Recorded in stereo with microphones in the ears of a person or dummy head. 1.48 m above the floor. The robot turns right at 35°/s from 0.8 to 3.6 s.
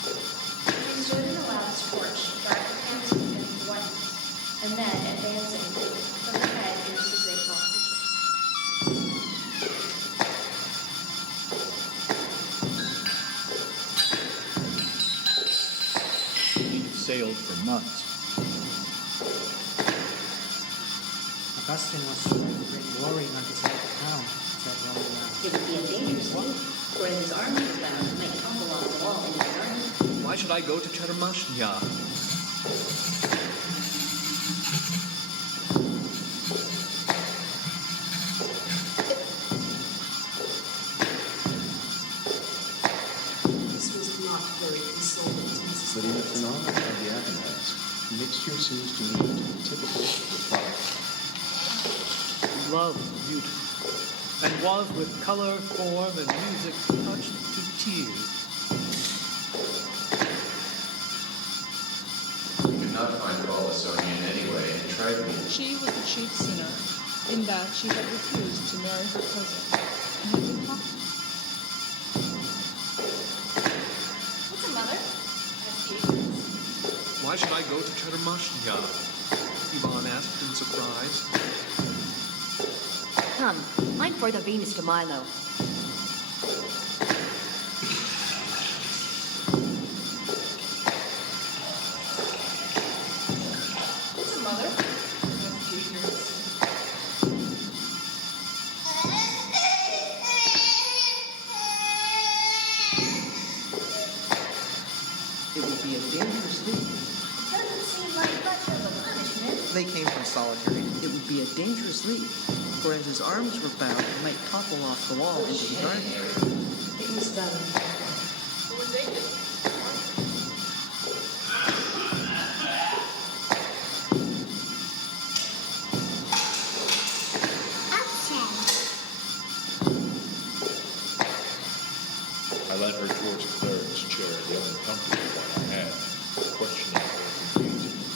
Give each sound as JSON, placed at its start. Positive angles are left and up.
{"t": 0.8, "sound": "a woman speaking", "azimuth_deg": -90, "distance_m": 3.5}
{"t": 7.0, "sound": "a squeak", "side_deg": 55, "distance_m": 0.7}
{"t": 12.8, "sound": "a clink", "side_deg": -10, "distance_m": 7.5}
{"t": 16.7, "sound": "a man speaking", "side_deg": -45, "distance_m": 0.6}
{"t": 21.6, "sound": "a man speaking", "side_deg": 45, "distance_m": 0.7}
{"t": 25.4, "sound": "a woman speaking", "side_deg": -45, "distance_m": 3.5}
{"t": 30.2, "sound": "a man speaking", "side_deg": -45, "distance_m": 0.7}
{"t": 32.1, "sound": "writing", "side_deg": 5, "distance_m": 1.1}
{"t": 39.1, "sound": "a cowbell", "side_deg": 55, "distance_m": 0.8}
{"t": 43.7, "sound": "a woman speaking", "side_deg": 80, "distance_m": 1.6}
{"t": 45.9, "sound": "a man speaking", "side_deg": 25, "distance_m": 1.5}
{"t": 49.8, "sound": "a squeak", "side_deg": 25, "distance_m": 1.4}
{"t": 52.5, "sound": "a man speaking", "side_deg": -40, "distance_m": 0.6}
{"t": 58.9, "sound": "a camera shutter", "side_deg": -20, "distance_m": 6.0}
{"t": 62.7, "sound": "a man speaking", "side_deg": -15, "distance_m": 7.0}
{"t": 65.5, "sound": "a woman speaking", "side_deg": 30, "distance_m": 0.6}
{"t": 74.5, "sound": "a woman speaking", "side_deg": -30, "distance_m": 3.0}
{"t": 77.2, "sound": "a man speaking", "side_deg": -60, "distance_m": 0.9}
{"t": 83.4, "sound": "a woman speaking", "side_deg": -40, "distance_m": 0.7}
{"t": 87.8, "sound": "a splash", "side_deg": 10, "distance_m": 6.0}
{"t": 94.2, "sound": "a woman speaking", "side_deg": -10, "distance_m": 3.5}
{"t": 98.8, "sound": "a baby crying", "side_deg": 30, "distance_m": 2.5}
{"t": 105.5, "sound": "a woman speaking", "side_deg": -20, "distance_m": 2.5}
{"t": 107.4, "sound": "a woman speaking", "side_deg": -55, "distance_m": 2.0}
{"t": 109.7, "sound": "a man speaking", "side_deg": -55, "distance_m": 0.7}
{"t": 111.0, "sound": "a woman speaking", "side_deg": 70, "distance_m": 0.6}
{"t": 115.3, "sound": "a man speaking", "side_deg": -15, "distance_m": 6.0}
{"t": 117.0, "sound": "a woman speaking", "side_deg": 15, "distance_m": 3.5}
{"t": 118.7, "sound": "a woman speaking", "side_deg": -60, "distance_m": 1.9}
{"t": 121.4, "sound": "a cough", "side_deg": -25, "distance_m": 8.5}
{"t": 125.3, "sound": "a dropped coin", "side_deg": 15, "distance_m": 6.0}
{"t": 127.9, "sound": "a child speaking", "side_deg": 65, "distance_m": 0.8}
{"t": 132.7, "sound": "a man speaking", "side_deg": 45, "distance_m": 1.0}